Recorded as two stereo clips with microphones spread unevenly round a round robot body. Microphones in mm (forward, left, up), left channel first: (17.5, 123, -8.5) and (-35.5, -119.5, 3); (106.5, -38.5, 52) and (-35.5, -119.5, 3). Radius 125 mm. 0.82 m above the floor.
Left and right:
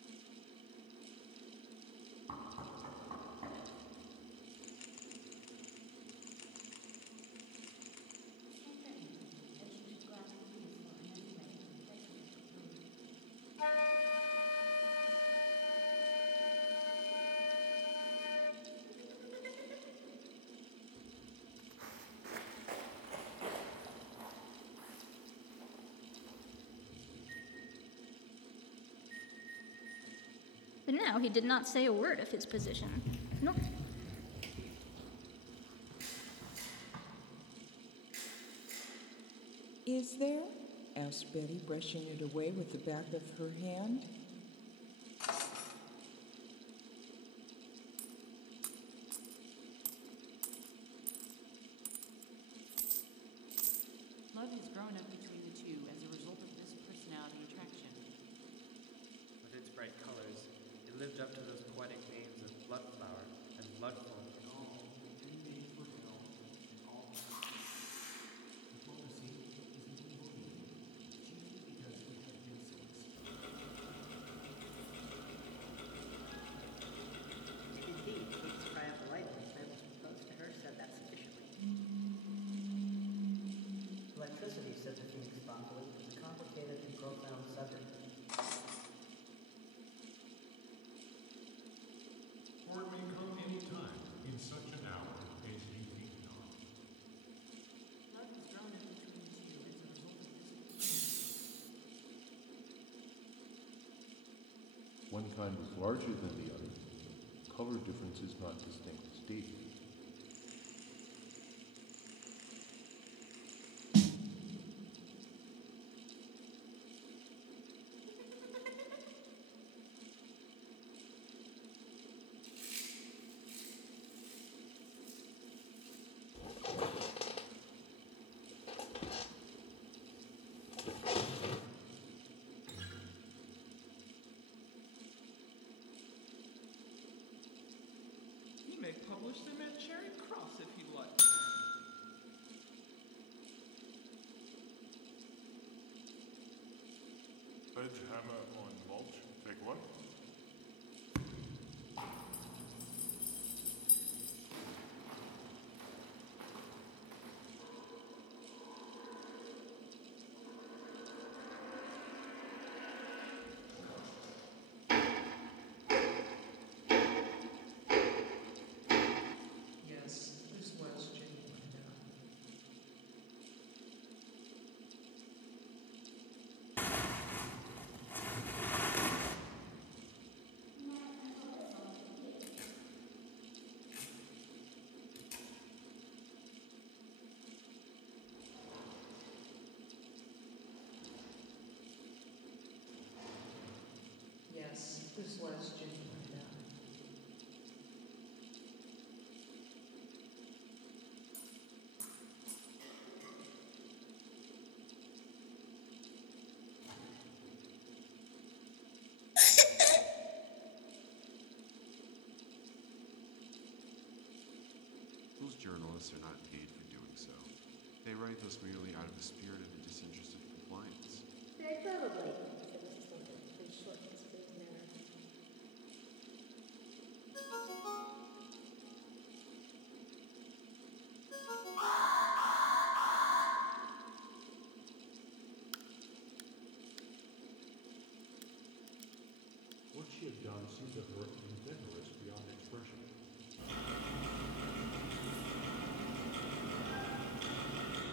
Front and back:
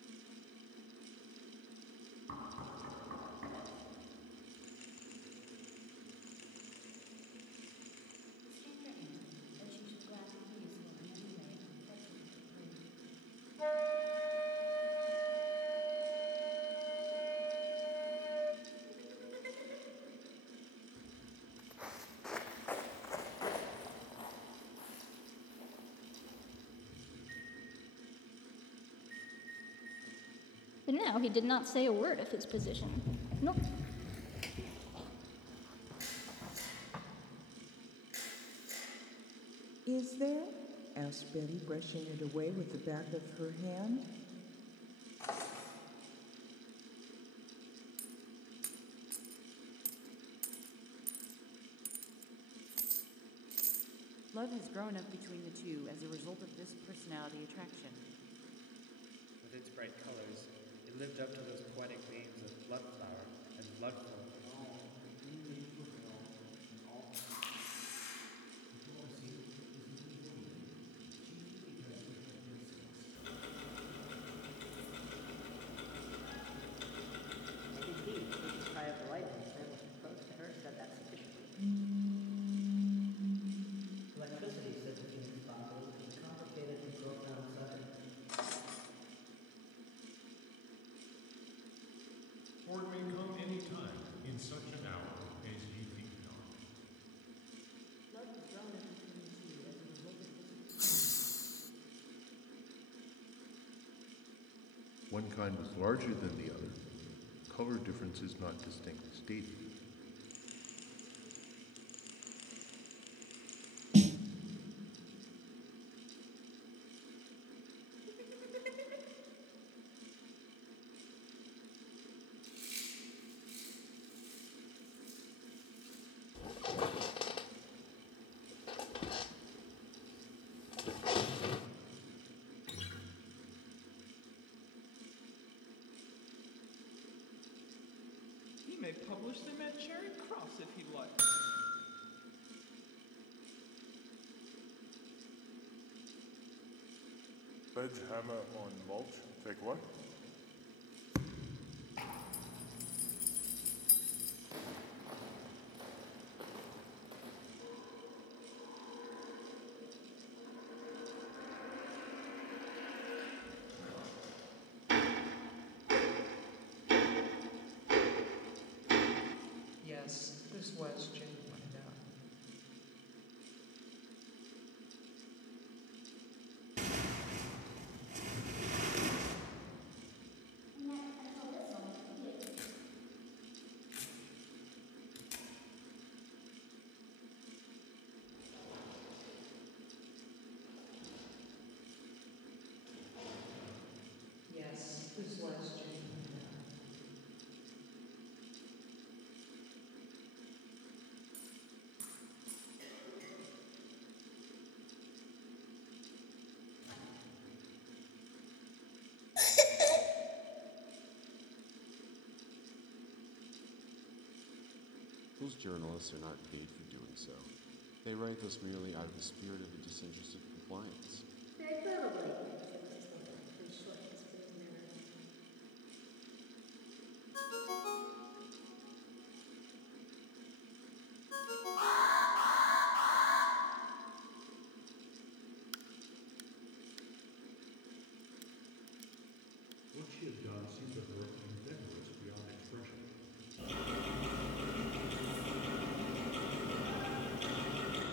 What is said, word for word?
But now he did not say a word of his position. Nope. Is there? Asked Betty, brushing it away with the back of her hand. Love has grown up between the two as a result of this personality attraction. With its bright colors, it lived up to those poetic names of Bloodflower and Bloodful. Indeed, the cry of the lightning that was close to her said that sufficiently. Electricity, said the Phoenix Father, is a complicated and profound subject. Or it may come any time, in such an hour as you think not. Love is grown up between the two as a result of this. One kind is larger than the other. Color difference is not distinctly stated. May publish them at Charing Cross if he'd like. Sledgehammer on mulch. Take one. Yes, this was genuine enough. Yes, this was genuine enough. Those journalists are not paid for doing so. They write those merely out of the spirit of a disinterested compliance. Very probably, said Missus Lincoln, in short, discreet manner. What she had done seemed to her indecorous beyond expression.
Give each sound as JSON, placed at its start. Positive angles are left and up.
{"t": 2.3, "sound": "knocking", "azimuth_deg": -170, "distance_m": 5.5}
{"t": 4.6, "sound": "a bell", "azimuth_deg": 95, "distance_m": 2.5}
{"t": 8.4, "sound": "a woman speaking", "azimuth_deg": -10, "distance_m": 4.5}
{"t": 13.6, "sound": "a flute", "azimuth_deg": 105, "distance_m": 0.8}
{"t": 18.9, "sound": "laughter", "azimuth_deg": -150, "distance_m": 4.0}
{"t": 21.0, "sound": "footsteps", "azimuth_deg": -85, "distance_m": 2.5}
{"t": 27.2, "sound": "a microwave", "azimuth_deg": -155, "distance_m": 4.5}
{"t": 30.9, "sound": "a woman speaking", "azimuth_deg": 100, "distance_m": 0.5}
{"t": 32.5, "sound": "running footsteps", "azimuth_deg": 100, "distance_m": 2.0}
{"t": 36.0, "sound": "a camera shutter", "azimuth_deg": -80, "distance_m": 10.0}
{"t": 39.9, "sound": "a woman speaking", "azimuth_deg": 145, "distance_m": 0.8}
{"t": 45.2, "sound": "a drawer", "azimuth_deg": 110, "distance_m": 1.2}
{"t": 48.0, "sound": "a dropped coin", "azimuth_deg": -115, "distance_m": 0.9}
{"t": 54.3, "sound": "a woman speaking", "azimuth_deg": -80, "distance_m": 1.0}
{"t": 59.4, "sound": "a man speaking", "azimuth_deg": -145, "distance_m": 1.7}
{"t": 64.3, "sound": "a man speaking", "azimuth_deg": 100, "distance_m": 2.0}
{"t": 67.1, "sound": "a camera shutter", "azimuth_deg": 15, "distance_m": 5.5}
{"t": 68.7, "sound": "a man speaking", "azimuth_deg": 155, "distance_m": 7.0}
{"t": 73.2, "sound": "ticking", "azimuth_deg": 20, "distance_m": 4.0}
{"t": 77.8, "sound": "a man speaking", "azimuth_deg": 125, "distance_m": 2.5}
{"t": 81.6, "sound": "a pop", "azimuth_deg": -95, "distance_m": 1.7}
{"t": 84.2, "sound": "a man speaking", "azimuth_deg": 155, "distance_m": 4.5}
{"t": 88.3, "sound": "a drawer", "azimuth_deg": 55, "distance_m": 0.9}
{"t": 92.7, "sound": "a man speaking", "azimuth_deg": 40, "distance_m": 4.0}
{"t": 98.1, "sound": "a woman speaking", "azimuth_deg": 110, "distance_m": 3.5}
{"t": 100.7, "sound": "laughter", "azimuth_deg": -55, "distance_m": 0.8}
{"t": 105.1, "sound": "a man speaking", "azimuth_deg": 15, "distance_m": 1.4}
{"t": 110.2, "sound": "a bell", "azimuth_deg": -25, "distance_m": 5.0}
{"t": 113.9, "sound": "a snare drum", "azimuth_deg": -105, "distance_m": 0.6}
{"t": 118.1, "sound": "laughter", "azimuth_deg": -125, "distance_m": 3.0}
{"t": 122.4, "sound": "chewing", "azimuth_deg": -135, "distance_m": 10.0}
{"t": 126.3, "sound": "a squeak", "azimuth_deg": 15, "distance_m": 0.5}
{"t": 132.7, "sound": "a guitar", "azimuth_deg": -20, "distance_m": 1.3}
{"t": 138.7, "sound": "a woman speaking", "azimuth_deg": 70, "distance_m": 1.3}
{"t": 141.2, "sound": "a buzzer", "azimuth_deg": 140, "distance_m": 1.6}
{"t": 147.8, "sound": "hammering", "azimuth_deg": -90, "distance_m": 1.3}
{"t": 152.0, "sound": "a zipper", "azimuth_deg": 5, "distance_m": 3.0}
{"t": 154.4, "sound": "footsteps", "azimuth_deg": -80, "distance_m": 6.5}
{"t": 157.6, "sound": "a dropped coin", "azimuth_deg": 5, "distance_m": 6.0}
{"t": 163.4, "sound": "a squeak", "azimuth_deg": 45, "distance_m": 6.5}
{"t": 164.9, "sound": "ticking", "azimuth_deg": -150, "distance_m": 0.7}
{"t": 169.8, "sound": "a woman speaking", "azimuth_deg": -55, "distance_m": 4.5}
{"t": 176.8, "sound": "tearing paper", "azimuth_deg": 160, "distance_m": 1.4}
{"t": 180.8, "sound": "a woman speaking", "azimuth_deg": -65, "distance_m": 8.0}
{"t": 182.4, "sound": "tearing paper", "azimuth_deg": 25, "distance_m": 3.0}
{"t": 188.2, "sound": "a squeak", "azimuth_deg": -25, "distance_m": 9.5}
{"t": 194.5, "sound": "a woman speaking", "azimuth_deg": 150, "distance_m": 3.5}
{"t": 201.3, "sound": "a dropped coin", "azimuth_deg": 180, "distance_m": 6.5}
{"t": 202.8, "sound": "a cough", "azimuth_deg": -125, "distance_m": 6.5}
{"t": 206.8, "sound": "a microwave", "azimuth_deg": 60, "distance_m": 4.5}
{"t": 209.4, "sound": "a baby crying", "azimuth_deg": 75, "distance_m": 0.5}
{"t": 215.4, "sound": "a man speaking", "azimuth_deg": -105, "distance_m": 0.9}
{"t": 221.6, "sound": "a woman speaking", "azimuth_deg": -160, "distance_m": 2.0}
{"t": 227.3, "sound": "a ringtone", "azimuth_deg": 5, "distance_m": 1.6}
{"t": 231.8, "sound": "an alarm", "azimuth_deg": 15, "distance_m": 8.0}
{"t": 235.7, "sound": "a crack", "azimuth_deg": -135, "distance_m": 0.7}
{"t": 239.9, "sound": "a man speaking", "azimuth_deg": -170, "distance_m": 2.0}
{"t": 243.6, "sound": "ticking", "azimuth_deg": -100, "distance_m": 8.5}